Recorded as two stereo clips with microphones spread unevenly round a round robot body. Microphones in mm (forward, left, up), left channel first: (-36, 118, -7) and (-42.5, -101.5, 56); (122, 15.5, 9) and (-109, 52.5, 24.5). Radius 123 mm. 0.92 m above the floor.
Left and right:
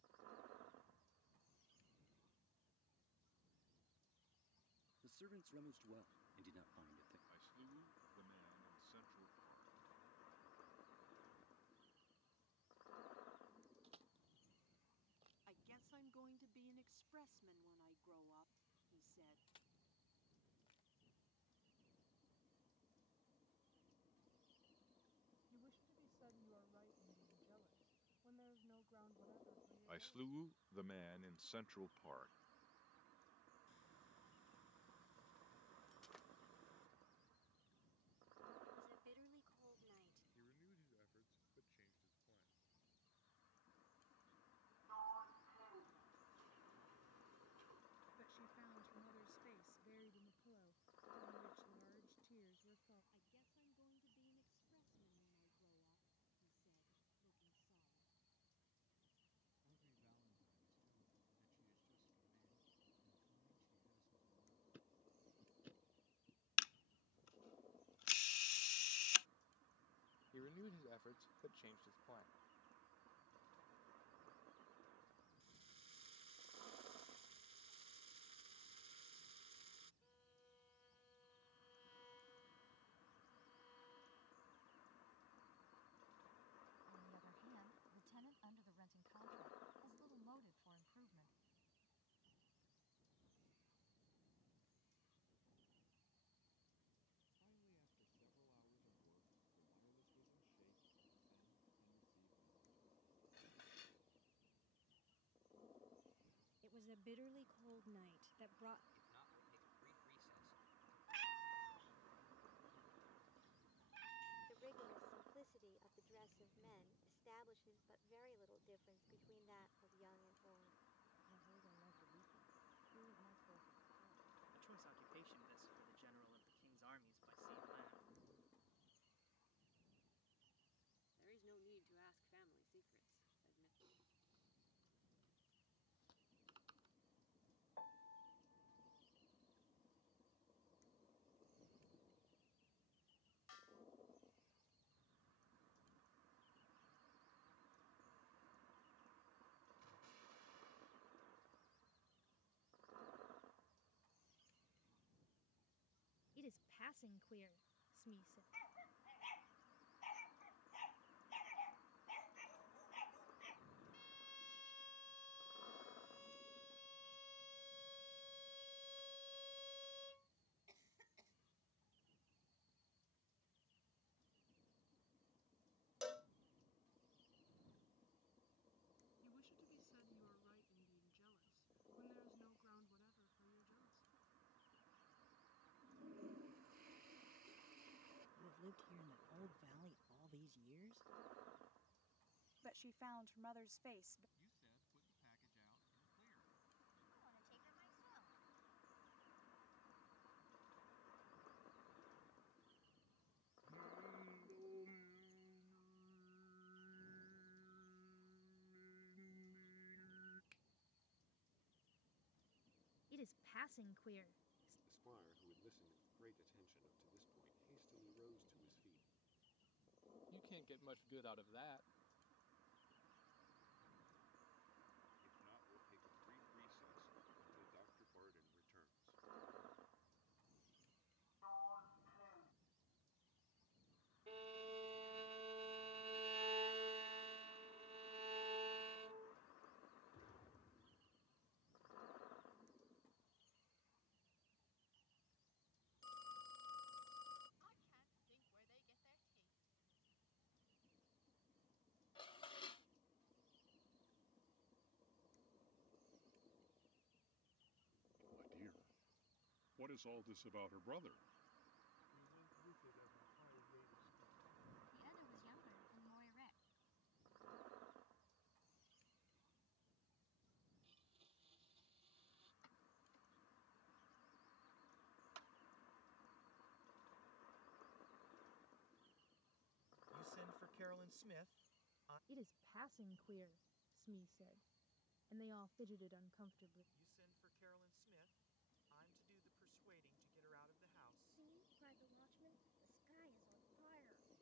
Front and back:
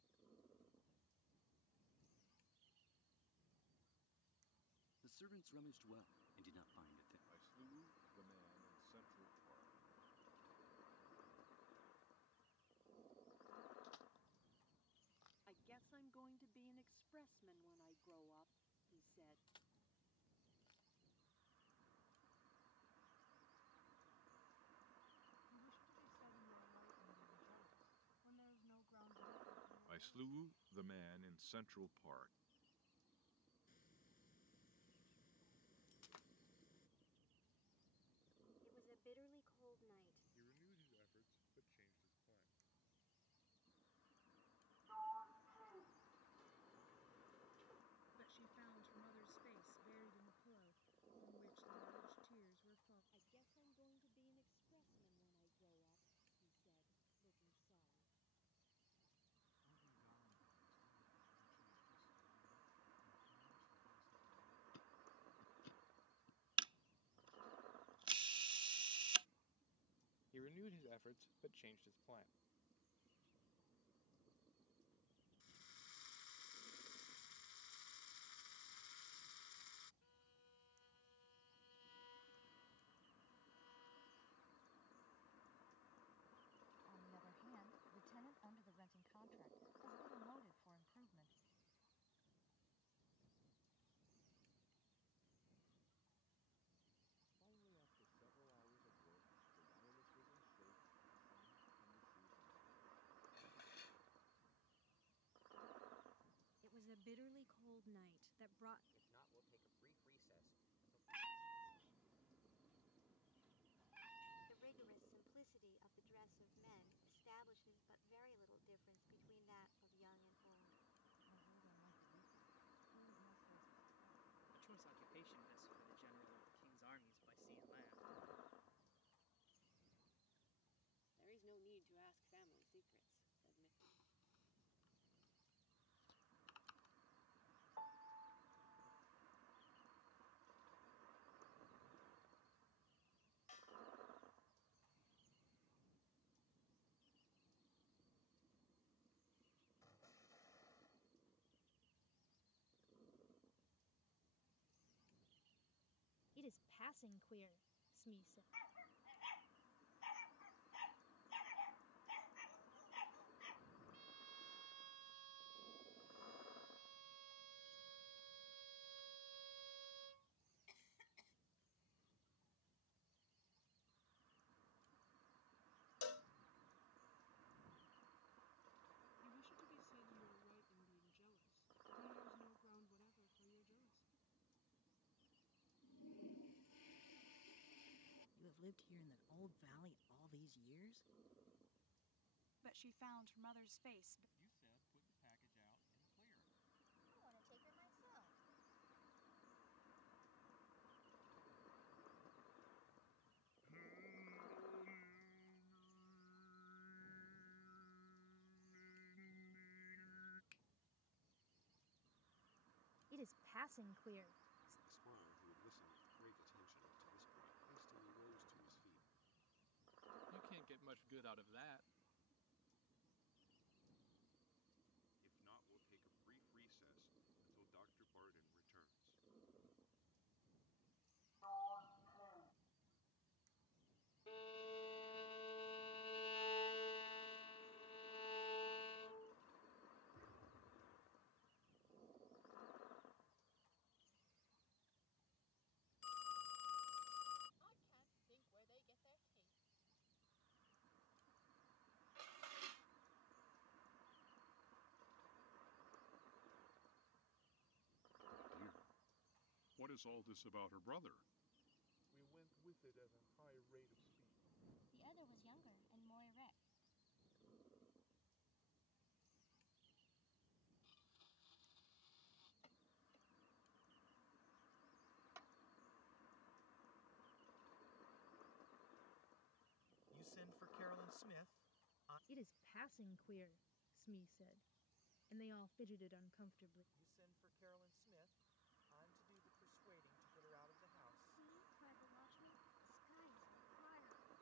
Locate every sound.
5.0 s a man speaking: 35° right
7.3 s a man speaking: 110° right
13.8 s crushing: 25° right
15.5 s a woman speaking: 95° right
19.5 s crushing: 50° left
25.5 s a woman speaking: 15° right
29.9 s a man speaking: 170° left
33.6 s a hiss: 45° left
35.9 s breaking glass: straight ahead
38.6 s a woman speaking: 90° right
40.4 s a man speaking: 40° left
44.9 s a sliding door: 105° right
48.2 s a woman speaking: 35° left
53.1 s a woman speaking: 55° left
59.6 s a man speaking: 40° right
64.7 s ticking: 10° right
66.6 s a camera shutter: 105° left
70.3 s a man speaking: 40° left
75.4 s a drill: 25° right
80.0 s a violin: 5° left
86.9 s a woman speaking: 95° right
97.4 s a man speaking: 60° left
103.3 s dishes clattering: 40° left
106.6 s a woman speaking: 155° right
108.9 s a man speaking: 90° right
111.1 s a cat meowing: 105° right
114.5 s a woman speaking: straight ahead
121.3 s a woman speaking: 10° right
124.5 s a man speaking: 50° right
131.2 s a woman speaking: 50° left
133.8 s typing on a keyboard: 20° right
135.9 s tearing paper: 35° left
137.8 s a piano: 40° right
143.5 s a snare drum: 50° left
149.8 s an explosion: 90° right
156.4 s a woman speaking: 50° left
158.5 s a dog barking: 25° left
163.9 s a violin: 175° left
170.7 s a cough: 15° right
176.0 s a cowbell: straight ahead
179.2 s a woman speaking: 55° left
185.8 s a toilet flushing: 40° right
188.4 s a man speaking: 25° right
192.6 s a woman speaking: 175° right
194.4 s a man speaking: 45° left
197.1 s a woman speaking: 95° left
203.6 s singing: 25° right
210.5 s a finger snap: straight ahead
213.1 s a woman speaking: 90° left
214.9 s a man speaking: 5° right
220.3 s a man speaking: 150° left
225.2 s a man speaking: 35° right
231.4 s a sliding door: 60° left
234.3 s a violin: 75° right
240.1 s an explosion: 155° left
246.0 s a phone ringing: 15° left
247.6 s a woman speaking: 60° left
252.2 s dishes clattering: 155° left
258.2 s a man speaking: 30° right
262.1 s a man speaking: 80° left
264.9 s a woman speaking: 55° left
270.8 s a blender: 25° right
272.6 s a pop: 55° left
275.4 s a clap: 110° right
280.1 s a man speaking: 45° right
282.3 s a woman speaking: 5° right
286.9 s a man speaking: 115° right
291.3 s a woman speaking: 30° right